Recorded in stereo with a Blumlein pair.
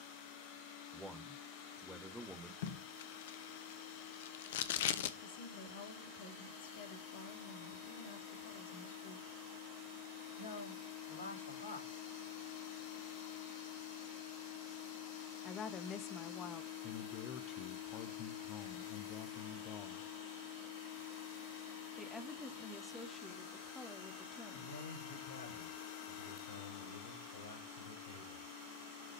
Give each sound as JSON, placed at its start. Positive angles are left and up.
{"t": 0.9, "sound": "a man speaking", "azimuth_deg": 0, "distance_m": 1.4}
{"t": 2.6, "sound": "tape being pulled", "azimuth_deg": 55, "distance_m": 1.0}
{"t": 5.2, "sound": "a woman speaking", "azimuth_deg": 60, "distance_m": 2.5}
{"t": 10.4, "sound": "a man speaking", "azimuth_deg": 65, "distance_m": 6.5}
{"t": 15.4, "sound": "a woman speaking", "azimuth_deg": 25, "distance_m": 0.9}
{"t": 16.8, "sound": "a man speaking", "azimuth_deg": 30, "distance_m": 1.0}
{"t": 22.0, "sound": "a woman speaking", "azimuth_deg": 5, "distance_m": 1.7}
{"t": 24.5, "sound": "a man speaking", "azimuth_deg": 70, "distance_m": 7.5}